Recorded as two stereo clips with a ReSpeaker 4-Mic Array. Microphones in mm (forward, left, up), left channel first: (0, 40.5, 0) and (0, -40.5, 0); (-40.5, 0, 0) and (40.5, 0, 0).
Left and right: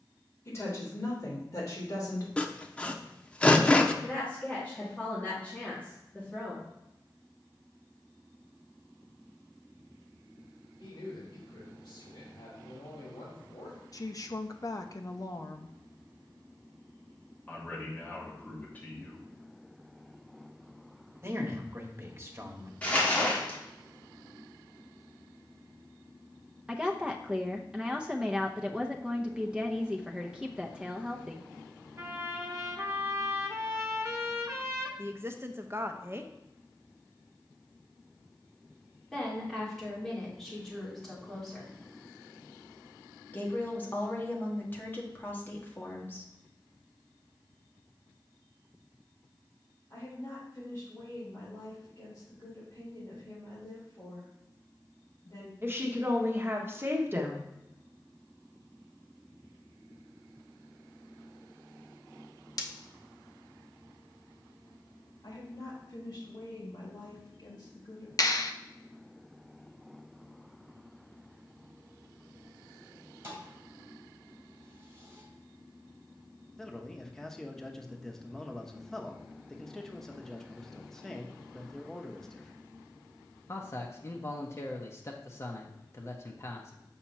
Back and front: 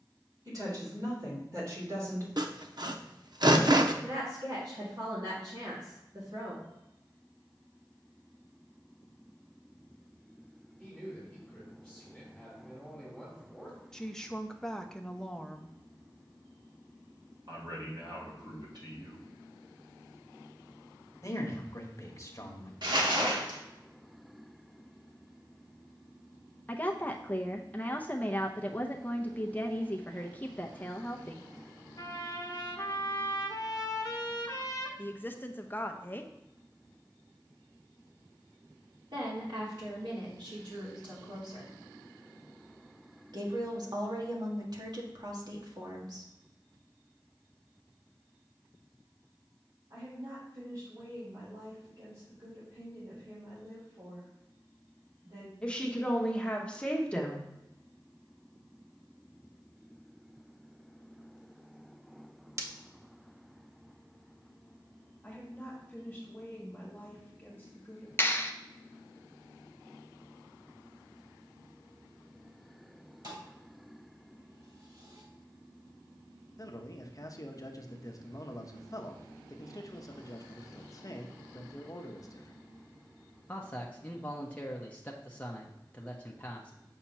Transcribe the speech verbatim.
He touches nothing that she doesn't... To that sketch had fallen that chance, the throne. He knew that he couldn't have seen it, had he been only one-fourth. She shrunk back in alarm. I'm ready now to prove it to you. There now, great big strong one. I got that clear, and I also made out that it wasn't going to be dead easy for her to keep that tail healthy. The existence of God, eh? Then, after a minute, she drew still closer. Gabriel was already among the turgid prostate forms. I have not finished weighing my life against the good opinion of him I live for. Then, if she could only have saved him. I have not finished weighing my life against the good opinion. Similarly, if Cassio judges that Desdemona loves Othello, the constituents of the judgment are still the same, but their order is different. Cossacks involuntarily stepped aside to let him pass.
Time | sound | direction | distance
0.5 | a woman speaking | 35° left | 3.5 m
2.4 | sawing | 15° left | 0.6 m
4.0 | a woman speaking | 20° left | 1.9 m
10.8 | a man speaking | 80° left | 2.5 m
13.9 | a woman speaking | 100° left | 0.7 m
17.5 | a man speaking | 20° left | 3 m
21.2 | a man speaking | 140° right | 1.1 m
22.8 | crumpling | 15° left | 1.4 m
26.7 | a woman speaking | 150° right | 0.6 m
32.0 | a trumpet | 145° right | 0.9 m
35.0 | a woman speaking | 130° right | 0.6 m
39.1 | a woman speaking | straight ahead | 3 m
43.3 | a woman speaking | 25° left | 1.5 m
49.9 | a woman speaking | 35° left | 3.5 m
55.6 | a woman speaking | 115° right | 1.0 m
62.6 | breaking glass | 50° left | 1.0 m
65.2 | a woman speaking | 95° left | 1.8 m
68.2 | a clap | 120° left | 0.6 m
73.2 | a thud | 30° right | 2.5 m
76.6 | a man speaking | 175° left | 0.8 m
83.5 | a man speaking | 120° left | 0.7 m